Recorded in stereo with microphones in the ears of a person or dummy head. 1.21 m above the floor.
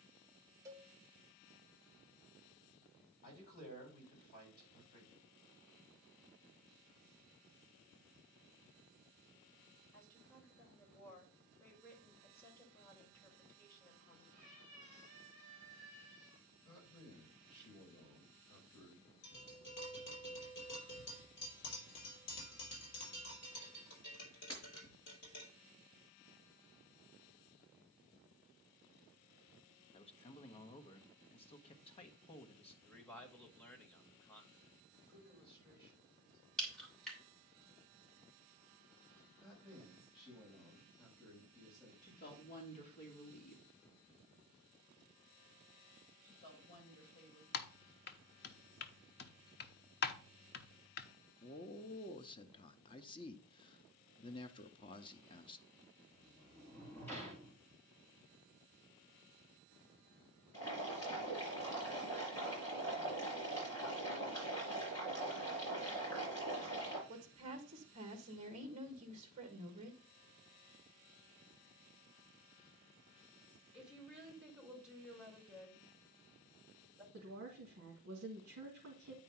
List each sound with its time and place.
0.7 s a cowbell: 15° right (ahead or behind), 1.1 m
3.2 s a man speaking: 40° left (ahead or behind), 5 m
9.9 s a woman speaking: 15° left (ahead or behind), 6.5 m
14.3 s a cat meowing: 35° left (ahead or behind), 3.5 m
16.6 s a man speaking: 35° left (ahead or behind), 6 m
19.2 s tapping: 55° left (ahead or behind), 4 m
24.5 s breaking glass: 20° left (ahead or behind), 6 m
29.9 s a man speaking: 30° left (ahead or behind), 1.0 m
32.8 s a man speaking: 10° left (ahead or behind), 1.5 m
35.0 s a man speaking: 25° left (ahead or behind), 5.5 m
36.6 s a crack: centre (ahead or behind), 2.5 m
39.4 s a man speaking: 15° left (ahead or behind), 5.5 m
42.0 s a woman speaking: 35° left (ahead or behind), 2 m
46.2 s a woman speaking: 35° left (ahead or behind), 6 m
47.5 s typing on a keyboard: 45° left (ahead or behind), 0.8 m
51.4 s a man speaking: 25° left (ahead or behind), 0.6 m
56.1 s a sliding door: 10° left (ahead or behind), 3 m
60.5 s boiling: 20° left (ahead or behind), 5 m
67.1 s a woman speaking: 40° right (ahead or behind), 1.6 m
73.7 s a woman speaking: 10° left (ahead or behind), 4.5 m
77.1 s a woman speaking: 55° right (ahead or behind), 2 m